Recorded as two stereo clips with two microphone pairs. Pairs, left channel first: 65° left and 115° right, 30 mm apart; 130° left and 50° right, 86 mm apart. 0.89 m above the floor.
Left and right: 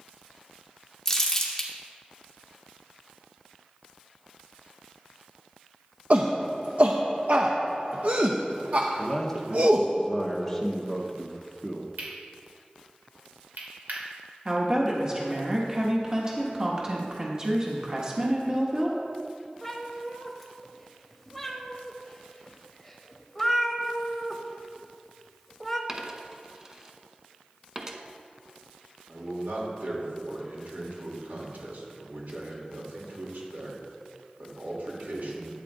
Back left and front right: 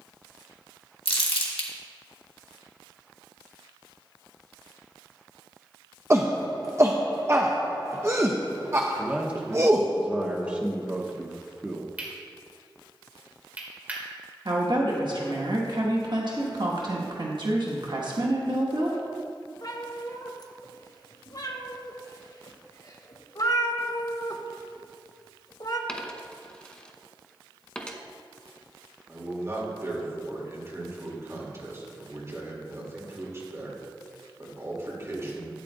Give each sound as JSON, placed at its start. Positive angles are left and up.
{"t": 1.1, "sound": "crumpling", "azimuth_deg": 140, "distance_m": 1.5}
{"t": 6.1, "sound": "a shout", "azimuth_deg": -100, "distance_m": 0.6}
{"t": 9.0, "sound": "a man speaking", "azimuth_deg": -5, "distance_m": 0.8}
{"t": 12.0, "sound": "cutlery clinking", "azimuth_deg": -125, "distance_m": 2.0}
{"t": 14.4, "sound": "a woman speaking", "azimuth_deg": -50, "distance_m": 1.4}
{"t": 19.6, "sound": "a cat meowing", "azimuth_deg": 150, "distance_m": 0.9}
{"t": 25.9, "sound": "a dropped coin", "azimuth_deg": -165, "distance_m": 0.9}
{"t": 29.1, "sound": "a man speaking", "azimuth_deg": -110, "distance_m": 2.5}